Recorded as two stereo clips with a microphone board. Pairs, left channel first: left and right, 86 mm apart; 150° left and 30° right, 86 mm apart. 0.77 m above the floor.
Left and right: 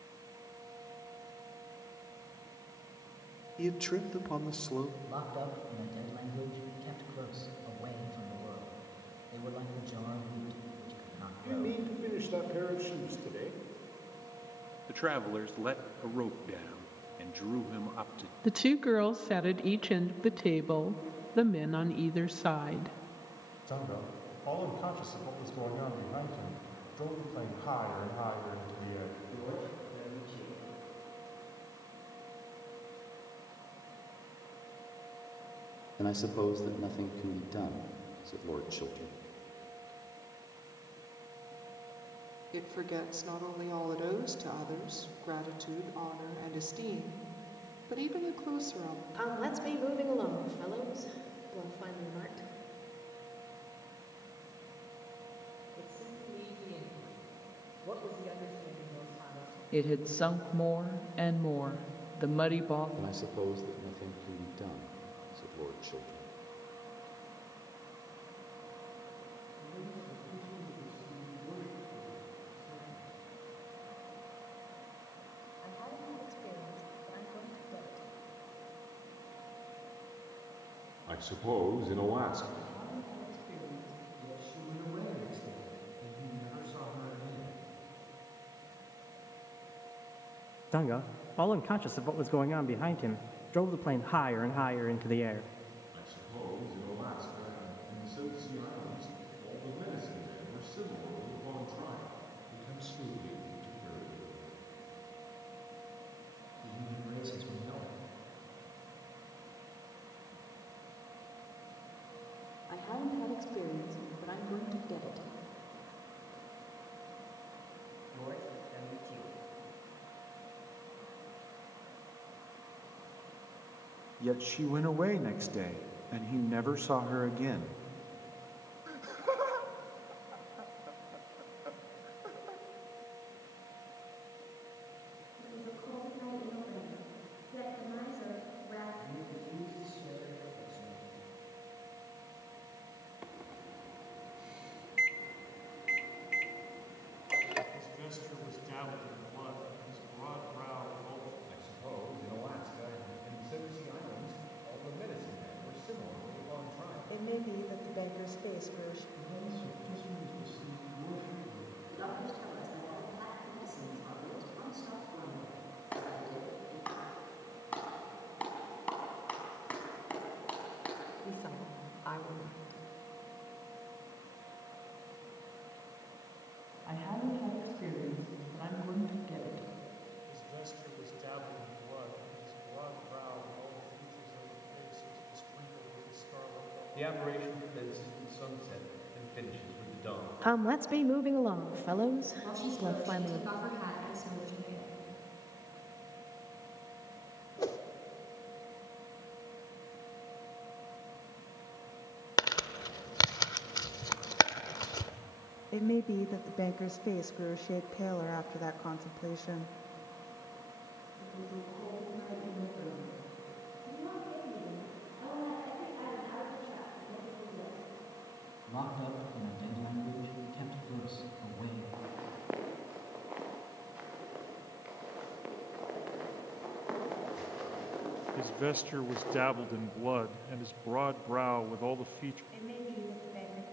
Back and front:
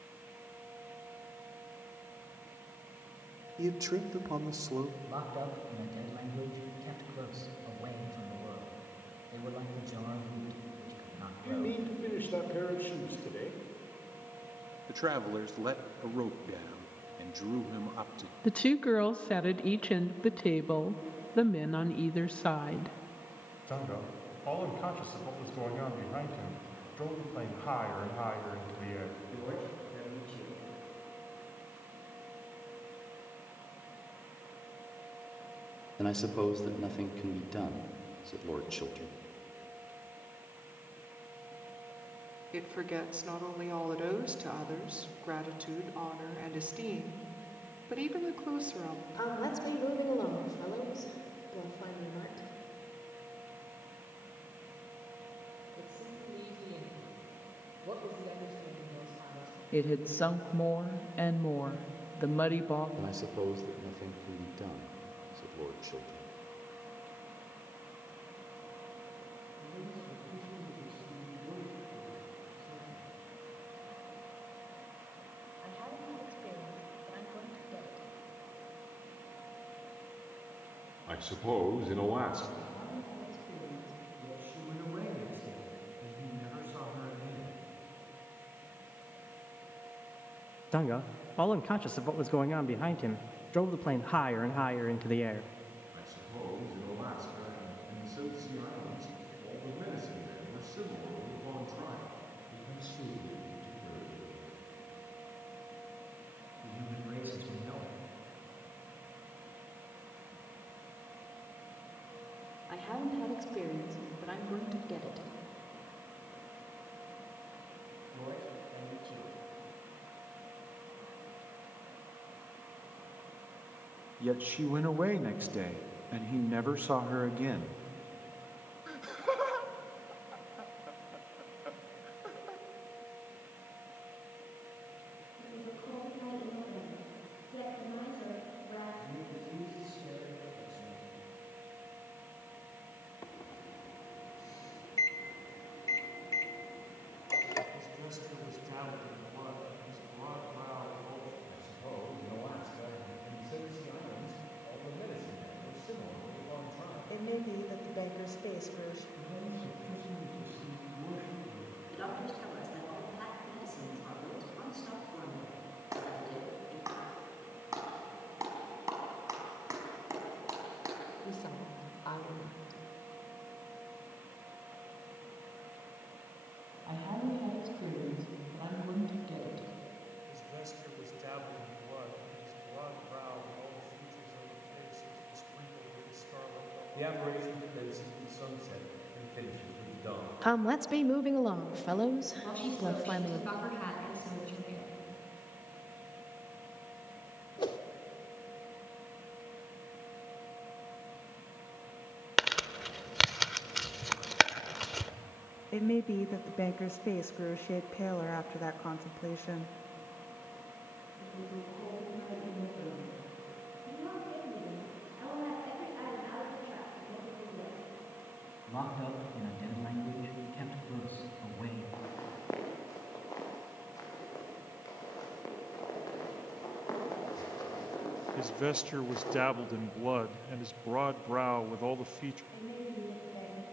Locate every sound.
3.6 s a man speaking: 10° left, 1.3 m
5.0 s a man speaking: 65° right, 4 m
11.4 s a man speaking: 145° right, 3.5 m
14.9 s a man speaking: 30° right, 1.0 m
18.4 s a woman speaking: 160° right, 0.6 m
23.7 s a man speaking: 80° left, 3.5 m
29.3 s a man speaking: 75° left, 9 m
36.0 s a man speaking: 65° left, 2.0 m
42.5 s a woman speaking: 105° right, 1.9 m
49.1 s a woman speaking: straight behind, 3 m
55.8 s a man speaking: 30° right, 3 m
59.7 s a woman speaking: 140° left, 0.9 m
63.0 s a man speaking: 70° right, 1.7 m
69.6 s a man speaking: 20° right, 9.5 m
75.6 s a woman speaking: 40° left, 3 m
81.1 s a man speaking: 105° right, 1.5 m
82.5 s a woman speaking: 170° right, 7 m
84.2 s a man speaking: 95° right, 8.5 m
90.7 s a man speaking: 100° left, 0.6 m
95.9 s a man speaking: 70° right, 8 m
102.5 s a man speaking: 175° left, 9.5 m
106.6 s a man speaking: 95° right, 6 m
112.7 s a woman speaking: 60° left, 2.5 m
118.1 s a man speaking: 40° right, 5 m
124.2 s a man speaking: 75° right, 1.0 m
128.9 s laughter: 115° right, 1.5 m
135.4 s a woman speaking: 140° left, 8.5 m
139.0 s a man speaking: 70° right, 5.5 m
143.2 s a microwave: 170° right, 1.1 m
147.7 s a man speaking: 10° left, 6.5 m
151.5 s a man speaking: 170° right, 3 m
157.1 s a woman speaking: 115° left, 2.5 m
159.2 s a man speaking: 90° right, 4.5 m
161.9 s a woman speaking: 130° right, 9 m
165.9 s a clap: 15° left, 5 m
171.2 s a woman speaking: 155° left, 3 m
176.9 s a woman speaking: 25° right, 6 m
180.3 s a man speaking: 75° right, 4 m
186.9 s a man speaking: 15° left, 3.5 m
190.4 s a woman speaking: 115° right, 0.9 m
192.4 s a woman speaking: 140° right, 7.5 m
197.6 s a whoosh: 130° left, 1.2 m
202.4 s crumpling: 60° left, 0.7 m
205.7 s a woman speaking: 100° left, 0.6 m
211.2 s a woman speaking: 130° left, 9.5 m
213.8 s a woman speaking: 85° right, 8.5 m
218.7 s a man speaking: 85° left, 4.5 m
221.9 s footsteps: 155° right, 5 m; by 229.4 s 175° right, 10 m
228.4 s a man speaking: 80° right, 0.5 m
232.5 s a woman speaking: straight behind, 5.5 m